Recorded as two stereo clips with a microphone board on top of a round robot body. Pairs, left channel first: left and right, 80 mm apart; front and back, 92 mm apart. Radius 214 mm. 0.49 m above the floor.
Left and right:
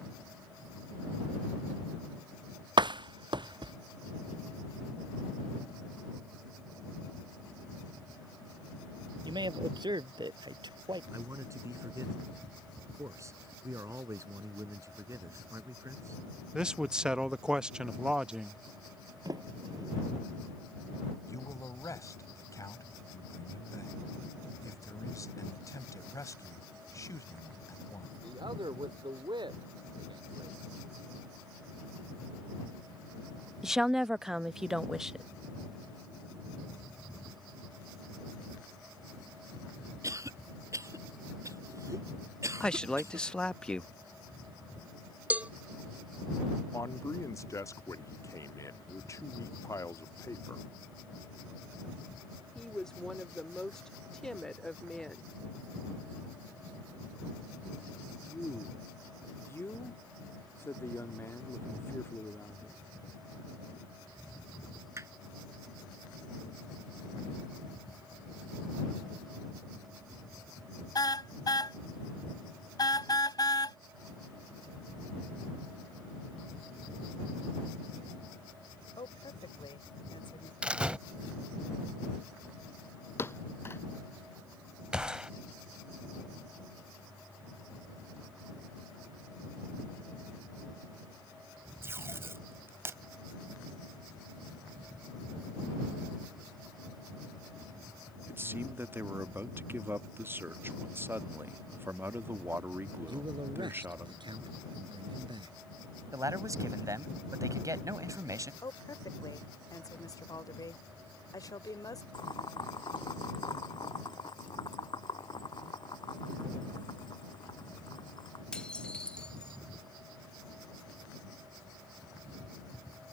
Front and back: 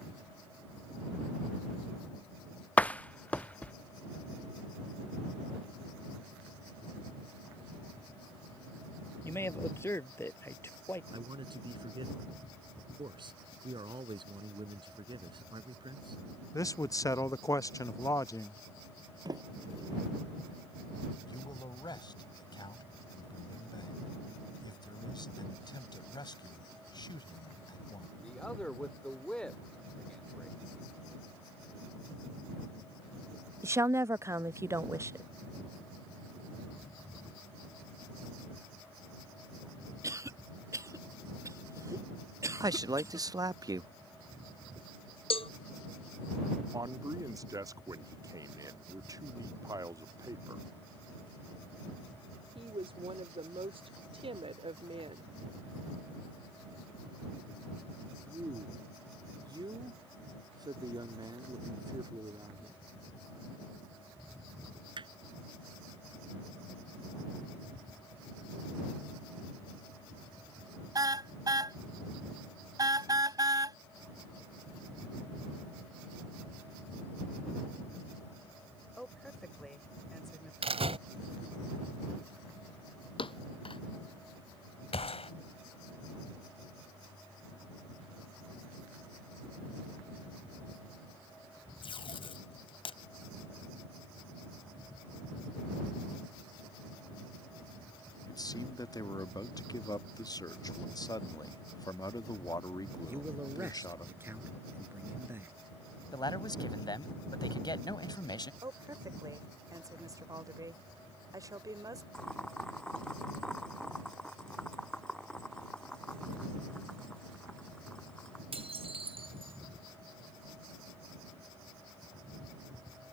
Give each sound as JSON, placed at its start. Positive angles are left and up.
{"t": 2.8, "sound": "a door slam", "azimuth_deg": -75}
{"t": 9.2, "sound": "a man speaking", "azimuth_deg": -65}
{"t": 11.1, "sound": "a man speaking", "azimuth_deg": -145}
{"t": 16.5, "sound": "a man speaking", "azimuth_deg": -15}
{"t": 19.2, "sound": "a sliding door", "azimuth_deg": -135}
{"t": 21.3, "sound": "a man speaking", "azimuth_deg": 40}
{"t": 28.2, "sound": "a man speaking", "azimuth_deg": -80}
{"t": 33.6, "sound": "a woman speaking", "azimuth_deg": -170}
{"t": 40.0, "sound": "a cough", "azimuth_deg": -130}
{"t": 42.6, "sound": "a man speaking", "azimuth_deg": 165}
{"t": 45.3, "sound": "a cowbell", "azimuth_deg": -20}
{"t": 46.7, "sound": "a man speaking", "azimuth_deg": 135}
{"t": 52.5, "sound": "a woman speaking", "azimuth_deg": 170}
{"t": 58.2, "sound": "a man speaking", "azimuth_deg": 145}
{"t": 65.0, "sound": "hammering", "azimuth_deg": -145}
{"t": 71.0, "sound": "a car horn", "azimuth_deg": 130}
{"t": 79.0, "sound": "a woman speaking", "azimuth_deg": 85}
{"t": 80.6, "sound": "a door slam", "azimuth_deg": -170}
{"t": 83.2, "sound": "a thud", "azimuth_deg": 30}
{"t": 84.9, "sound": "a gunshot", "azimuth_deg": -10}
{"t": 91.8, "sound": "tape being pulled", "azimuth_deg": -30}
{"t": 98.3, "sound": "a man speaking", "azimuth_deg": -35}
{"t": 103.1, "sound": "a man speaking", "azimuth_deg": -115}
{"t": 106.1, "sound": "a man speaking", "azimuth_deg": -45}
{"t": 108.6, "sound": "a woman speaking", "azimuth_deg": 130}
{"t": 112.1, "sound": "boiling", "azimuth_deg": 80}
{"t": 118.5, "sound": "dishes clattering", "azimuth_deg": 170}